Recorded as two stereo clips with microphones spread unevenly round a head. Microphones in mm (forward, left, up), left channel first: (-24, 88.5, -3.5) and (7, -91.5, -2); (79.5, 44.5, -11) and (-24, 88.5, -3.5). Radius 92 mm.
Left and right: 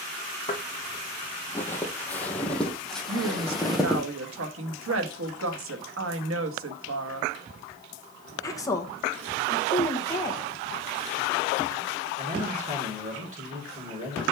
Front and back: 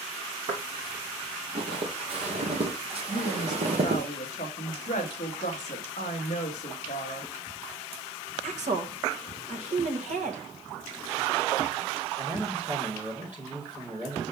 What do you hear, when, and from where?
0.5 s footsteps: 160° left, 1.8 m; by 4.0 s 170° right, 3 m
3.1 s a woman speaking: 65° right, 1.3 m
8.4 s a woman speaking: 170° left, 1.6 m
12.2 s a man speaking: 125° right, 4 m